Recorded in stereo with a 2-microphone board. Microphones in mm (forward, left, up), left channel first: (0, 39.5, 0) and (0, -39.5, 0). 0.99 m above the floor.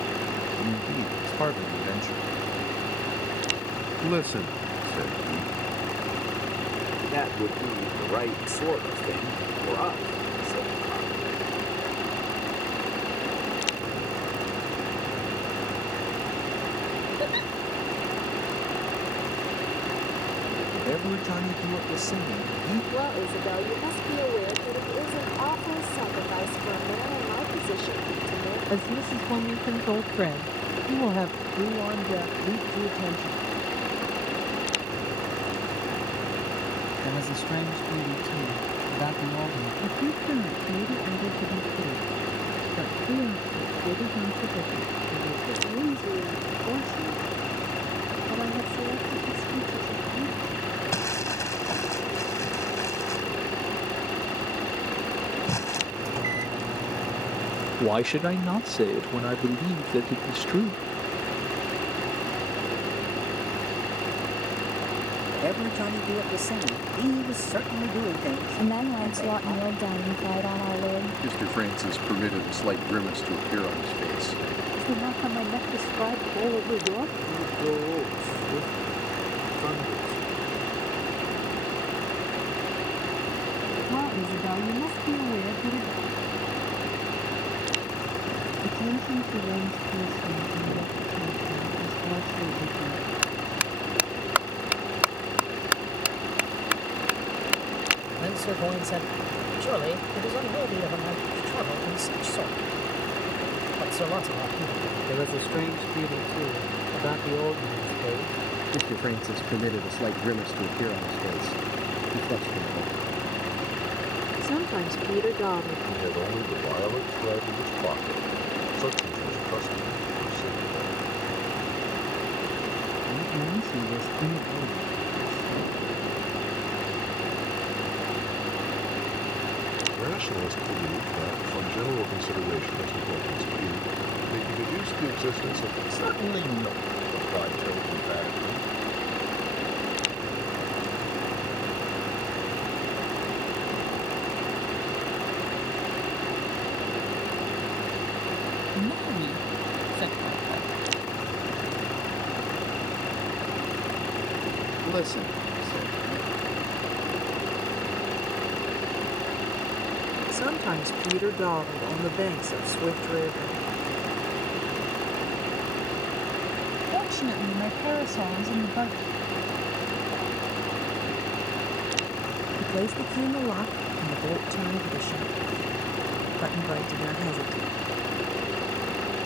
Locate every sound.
0.6 s a man speaking: 45° left (ahead or behind)
4.0 s a man speaking: 20° right (ahead or behind)
7.1 s a man speaking: 35° left (ahead or behind)
17.2 s a giggle: 65° right (ahead or behind)
20.8 s a man speaking: 45° left (ahead or behind)
22.9 s a woman speaking: 80° left
28.7 s a woman speaking: 25° left (ahead or behind)
31.4 s a woman speaking: 35° right (ahead or behind)
37.0 s a man speaking: 55° left (ahead or behind)
39.8 s a woman speaking: 20° right (ahead or behind)
45.5 s a woman speaking: 45° right (ahead or behind)
50.9 s crumpling: 35° left (ahead or behind)
56.0 s a microwave: 50° right (ahead or behind)
57.8 s a man speaking: 5° right (ahead or behind)
65.3 s a man speaking: 30° right (ahead or behind)
68.6 s a woman speaking: 60° left (ahead or behind)
71.2 s a man speaking: 5° left (ahead or behind)
74.8 s a woman speaking: 30° right (ahead or behind)
77.3 s a man speaking: 35° right (ahead or behind)
83.9 s a woman speaking: 35° left (ahead or behind)
88.6 s a woman speaking: 45° right (ahead or behind)
93.2 s a clap: 20° right (ahead or behind)
98.2 s a man speaking: centre (ahead or behind)
105.1 s a man speaking: 20° left (ahead or behind)
108.7 s a man speaking: 55° left (ahead or behind)
114.4 s a woman speaking: 10° left (ahead or behind)
115.9 s a man speaking: 55° left (ahead or behind)
123.1 s a man speaking: 50° right (ahead or behind)
130.0 s a man speaking: 15° right (ahead or behind)
135.9 s a man speaking: 60° left (ahead or behind)
148.8 s a woman speaking: 75° right (ahead or behind)
154.8 s a man speaking: 65° left (ahead or behind)
160.3 s a woman speaking: 35° right (ahead or behind)
166.9 s a woman speaking: 50° right (ahead or behind)
172.6 s a woman speaking: 35° left (ahead or behind)